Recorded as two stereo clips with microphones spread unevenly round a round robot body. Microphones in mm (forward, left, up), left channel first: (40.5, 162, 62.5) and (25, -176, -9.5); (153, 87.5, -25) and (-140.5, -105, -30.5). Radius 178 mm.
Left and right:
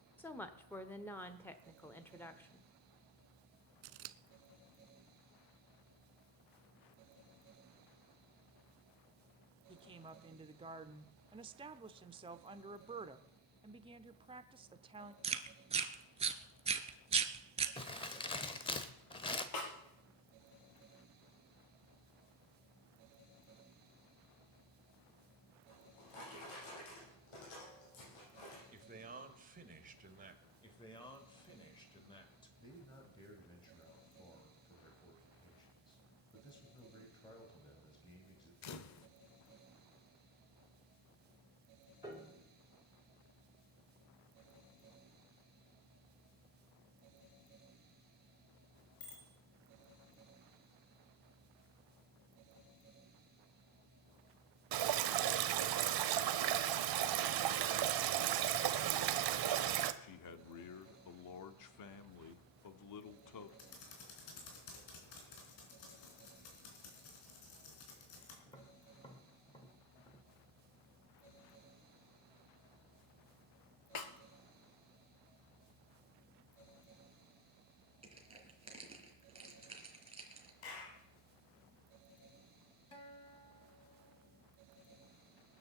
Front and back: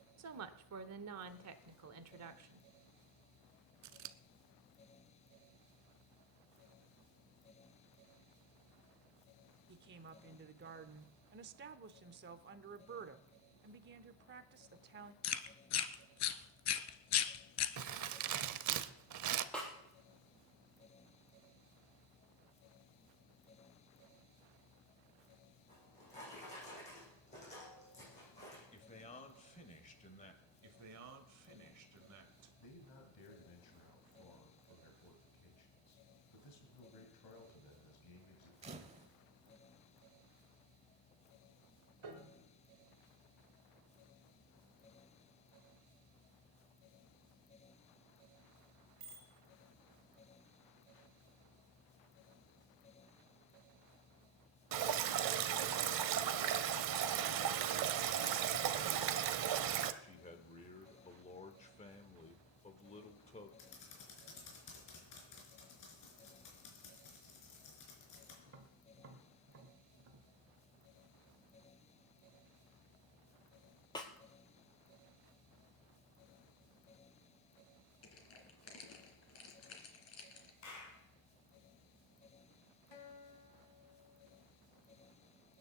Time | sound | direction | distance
0.2 | a woman speaking | 175° right | 1.0 m
3.8 | scissors | 100° right | 0.8 m
9.7 | a woman speaking | 120° right | 0.8 m
15.2 | chewing | 15° right | 1.2 m
17.8 | crumpling | 165° left | 0.7 m
19.5 | a snare drum | 120° left | 4 m
25.7 | a drawer | 105° left | 9.5 m
28.7 | a man speaking | 35° right | 1.9 m
30.6 | a man speaking | 170° left | 1.7 m
32.6 | a man speaking | 5° left | 2.5 m
38.6 | a camera shutter | 140° left | 0.8 m
42.0 | a piano | 160° right | 2.0 m
49.0 | a bicycle bell | 145° left | 5.5 m
54.7 | dripping | 110° right | 1.0 m
60.0 | a man speaking | 100° left | 1.0 m
63.6 | typing on a keyboard | 75° left | 4.5 m
68.5 | tapping | 170° left | 1.7 m
74.0 | a snare drum | 110° left | 1.6 m
78.0 | crushing | 20° right | 2.5 m
80.6 | a clap | 85° left | 4 m
82.9 | a guitar | 10° left | 2.5 m